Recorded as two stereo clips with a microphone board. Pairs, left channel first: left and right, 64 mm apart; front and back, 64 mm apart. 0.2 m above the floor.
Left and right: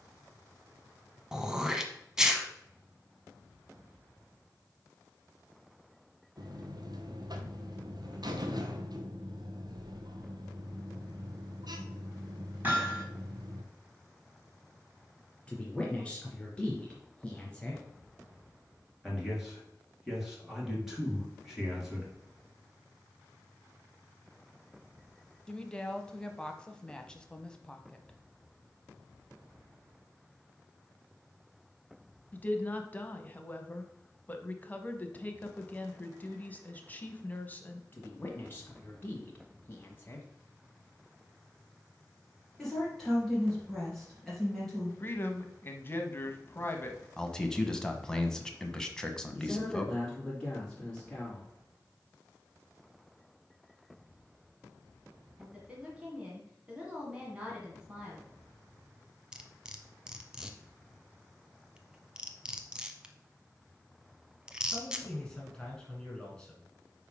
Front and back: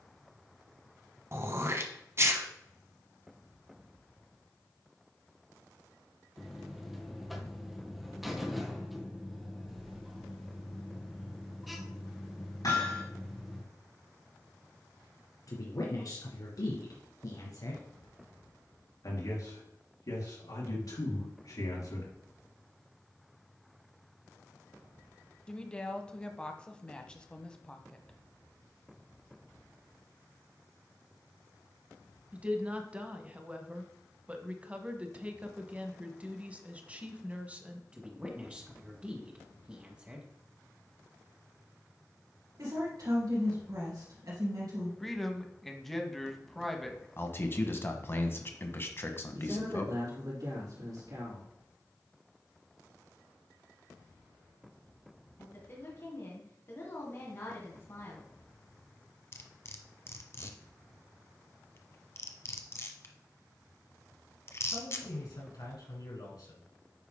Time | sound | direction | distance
1.3 | throat clearing | 165° right | 1.1 m
6.4 | a buzzer | 90° right | 1.0 m
12.6 | hammering | 25° right | 5 m
15.5 | a woman speaking | 20° left | 3.5 m
19.0 | a man speaking | 5° right | 3.5 m
25.5 | a woman speaking | 40° left | 1.0 m
32.3 | a woman speaking | 130° left | 1.1 m
37.9 | a woman speaking | 125° left | 1.3 m
42.6 | a woman speaking | straight behind | 3 m
45.0 | a man speaking | 85° left | 1.2 m
47.2 | a man speaking | 15° left | 1.2 m
49.3 | a man speaking | 170° left | 3.5 m
55.4 | a woman speaking | 30° right | 2 m
59.3 | cutlery clinking | 20° right | 1.0 m
64.7 | a man speaking | 10° left | 5 m